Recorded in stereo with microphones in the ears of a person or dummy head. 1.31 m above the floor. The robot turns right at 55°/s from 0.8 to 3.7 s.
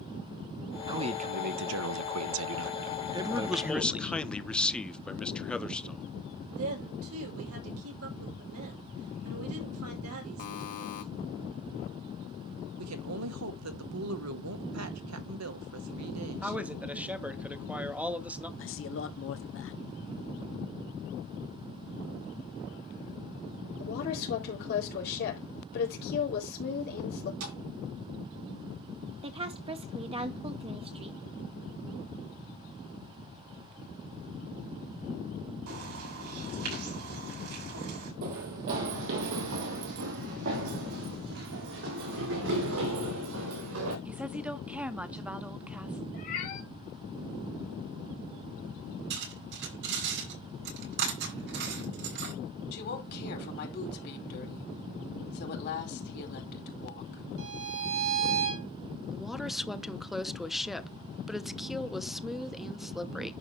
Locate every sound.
0.9 s a man speaking: 160° right, 0.9 m; by 4.1 s 5° right, 0.9 m
3.1 s a man speaking: 25° right, 1.1 m; by 6.0 s 5° left, 1.1 m
6.5 s a woman speaking: 80° right, 5 m
10.4 s a buzzer: 45° left (ahead or behind), 1.1 m
12.8 s a woman speaking: 85° right, 1.4 m
16.4 s a man speaking: 10° right (ahead or behind), 1.5 m
18.6 s a man speaking: 55° left (ahead or behind), 0.8 m
23.8 s a woman speaking: 55° left (ahead or behind), 3.5 m
27.4 s a thud: 80° right, 6 m
29.2 s a woman speaking: 25° right (ahead or behind), 0.9 m
35.7 s a bird: 85° right, 6.5 m
38.2 s running footsteps: 45° right (ahead or behind), 1.8 m; by 44.0 s 75° right (ahead or behind), 5 m
44.0 s a woman speaking: 5° right (ahead or behind), 0.9 m
46.1 s a cat meowing: 45° left (ahead or behind), 3.5 m
49.1 s cutlery clinking: 65° right (ahead or behind), 6 m
52.7 s a woman speaking: 55° left (ahead or behind), 5 m
57.4 s a violin: 55° right (ahead or behind), 1.3 m
59.1 s a woman speaking: centre (ahead or behind), 1.0 m